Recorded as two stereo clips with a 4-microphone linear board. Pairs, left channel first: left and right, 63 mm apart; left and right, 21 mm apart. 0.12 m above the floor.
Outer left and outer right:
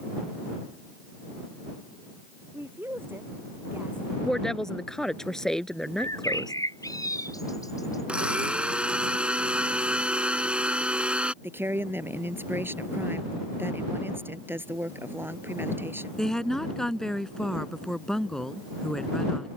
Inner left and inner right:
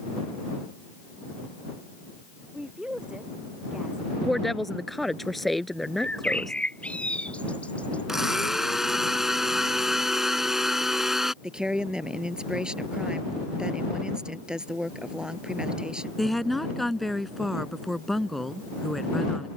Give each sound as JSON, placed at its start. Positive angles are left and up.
{"t": 2.5, "sound": "a woman speaking", "side_deg": -40}
{"t": 4.2, "sound": "a woman speaking", "side_deg": 10}
{"t": 6.0, "sound": "a bird", "side_deg": 65}
{"t": 8.1, "sound": "a blender", "side_deg": -20}
{"t": 11.4, "sound": "a woman speaking", "side_deg": -35}
{"t": 16.2, "sound": "a woman speaking", "side_deg": 10}